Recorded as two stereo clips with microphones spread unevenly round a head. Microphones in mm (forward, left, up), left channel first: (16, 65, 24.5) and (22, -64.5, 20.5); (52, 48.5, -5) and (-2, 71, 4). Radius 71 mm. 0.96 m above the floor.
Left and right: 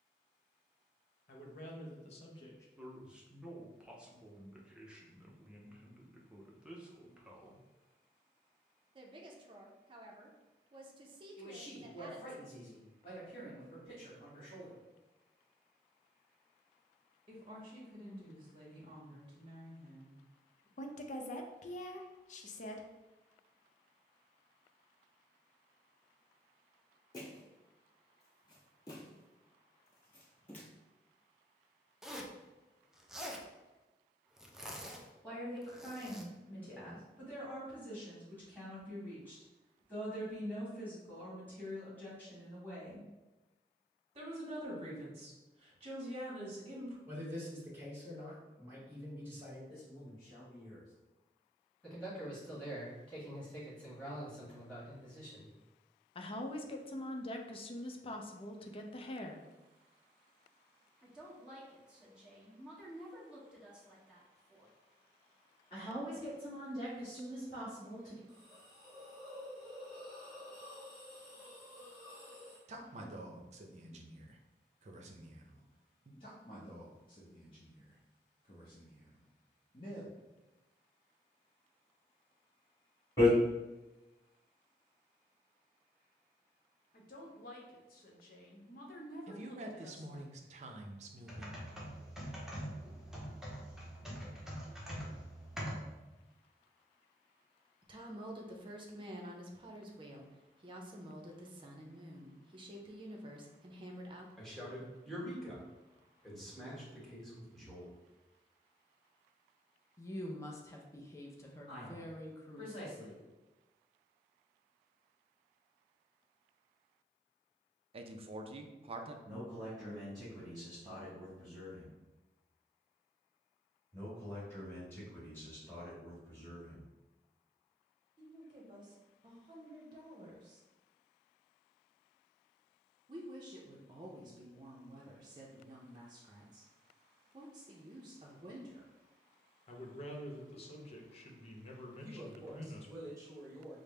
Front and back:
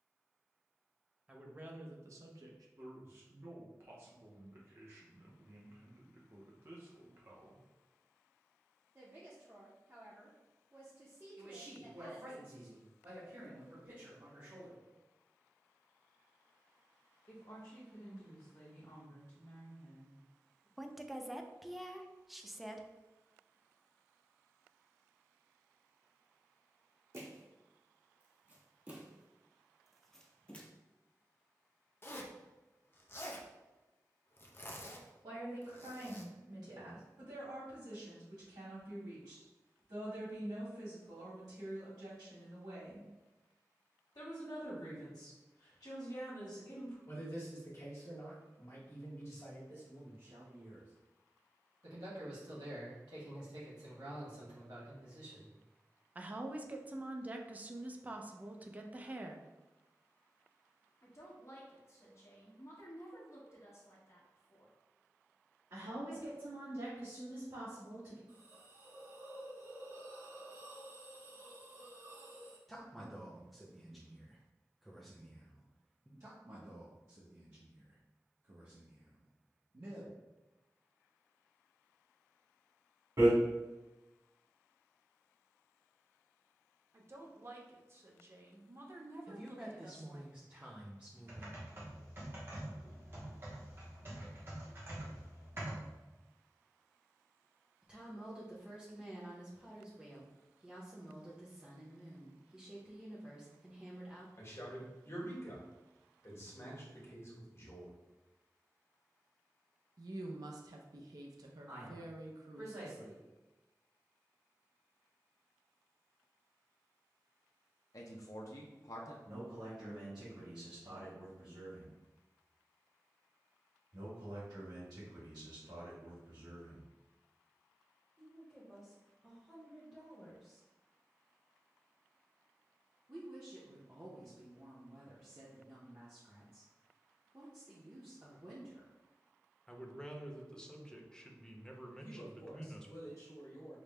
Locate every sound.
1.3 s a man speaking: 85° left, 1.0 m; by 2.7 s 160° left, 0.8 m
2.8 s a man speaking: 165° right, 0.7 m
8.9 s a woman speaking: 135° right, 0.5 m
11.4 s a man speaking: 135° left, 1.4 m
17.3 s a woman speaking: 45° right, 1.2 m
20.8 s a woman speaking: 65° left, 0.6 m
27.1 s footsteps: 150° left, 1.9 m; by 30.7 s 25° left, 1.0 m
32.0 s a zipper: 5° right, 0.5 m
35.2 s a woman speaking: 170° left, 1.8 m
37.2 s a woman speaking: 170° left, 1.9 m
44.1 s a woman speaking: 45° right, 1.5 m
47.1 s a man speaking: 20° right, 1.5 m
49.7 s a man speaking: 155° left, 1.9 m
51.8 s a man speaking: 175° left, 1.7 m
56.1 s a woman speaking: 95° left, 0.5 m
61.0 s a woman speaking: 5° right, 1.2 m
65.7 s a woman speaking: 150° left, 2.0 m
68.3 s a hiss: 175° left, 1.9 m
72.7 s a man speaking: 105° right, 0.6 m
76.2 s a man speaking: 130° left, 0.9 m
83.2 s hammering: 160° left, 1.9 m
86.9 s a woman speaking: 110° left, 0.9 m
89.3 s a woman speaking: 120° right, 0.5 m
91.3 s typing on a keyboard: 170° right, 0.8 m
97.8 s a woman speaking: 120° right, 0.7 m
104.4 s a man speaking: 5° left, 1.4 m
110.0 s a woman speaking: 160° left, 0.5 m
111.7 s a man speaking: 135° left, 1.9 m
117.9 s a man speaking: 45° right, 0.5 m
119.2 s a man speaking: 170° right, 1.2 m
123.9 s a man speaking: 165° left, 1.7 m
128.2 s a woman speaking: 110° right, 0.9 m
133.1 s a woman speaking: 140° right, 0.5 m
139.7 s a man speaking: 50° left, 0.8 m
142.0 s a woman speaking: 25° right, 1.4 m